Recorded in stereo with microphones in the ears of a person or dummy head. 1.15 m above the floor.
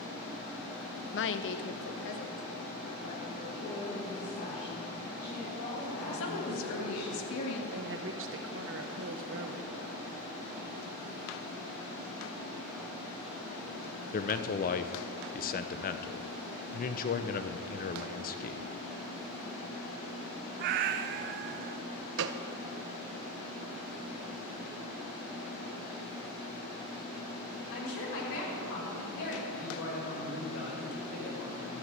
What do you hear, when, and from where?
1.1 s a woman speaking: 45° left (ahead or behind), 0.5 m; by 4.6 s 60° left (ahead or behind), 5 m
3.6 s a woman speaking: 50° left (ahead or behind), 4 m
6.1 s a woman speaking: 75° left (ahead or behind), 2 m
7.7 s a woman speaking: 60° right (ahead or behind), 1.0 m
14.1 s a man speaking: 40° left (ahead or behind), 0.6 m
20.6 s a cat meowing: 55° right (ahead or behind), 0.5 m
22.2 s a gunshot: 65° right (ahead or behind), 0.5 m
27.7 s a woman speaking: 75° left (ahead or behind), 5 m
29.5 s a man speaking: 65° left (ahead or behind), 5 m